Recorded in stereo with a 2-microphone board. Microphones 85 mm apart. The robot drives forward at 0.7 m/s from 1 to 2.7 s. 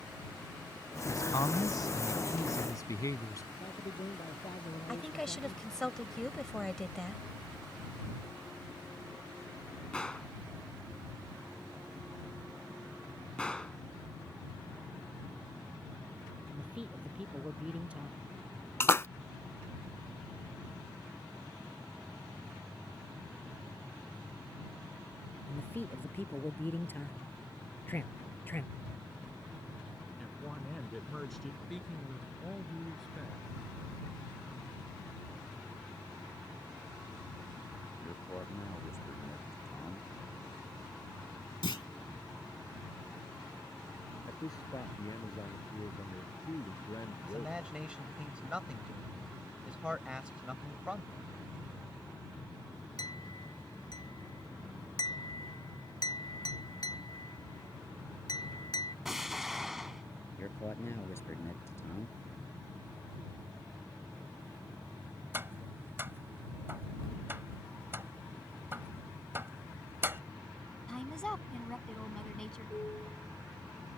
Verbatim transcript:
His calmness and the ease of his behaviors. I think I should have consulted you before I did that. And the feet of the people were beating time. And the feet of the people were beating time. Tramp, tramp. At one end, it merged it, speaking with all due respect. Your part now, whispered Nick to Tom. At this spot, the Amazon appears under a feud of grand His road. Imagination paints nothing to him. His heart asks nothing from him. You're caught now, whispered Nick to Tom. Time is up, interrupted Old Mother Nature.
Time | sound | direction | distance
1.1 | a man speaking | 55° left (ahead or behind) | ?
3.5 | a man speaking | 80° left | ?
4.9 | a woman speaking | 5° left (ahead or behind) | ?
9.9 | a gunshot | 10° left (ahead or behind) | ?
16.5 | a man speaking | 15° right (ahead or behind) | ?
18.8 | a splash | 30° left (ahead or behind) | ?
25.5 | a man speaking | 25° left (ahead or behind) | ?
30.2 | a man speaking | 5° left (ahead or behind) | ?
31.7 | a man speaking | centre (ahead or behind) | ?
38.0 | a man speaking | 30° left (ahead or behind) | ?
41.6 | a clunk | 75° left (ahead or behind) | ?
44.3 | a man speaking | 50° left (ahead or behind) | ?
47.2 | a man speaking | 15° right (ahead or behind) | ?
53.0 | a clink | 55° left (ahead or behind) | ?
59.0 | an explosion | 5° right (ahead or behind) | ?
60.4 | a man speaking | 30° left (ahead or behind) | ?
65.3 | tapping | 30° right (ahead or behind) | ?
70.9 | a woman speaking | 10° left (ahead or behind) | ?
72.7 | a piano | 30° left (ahead or behind) | ?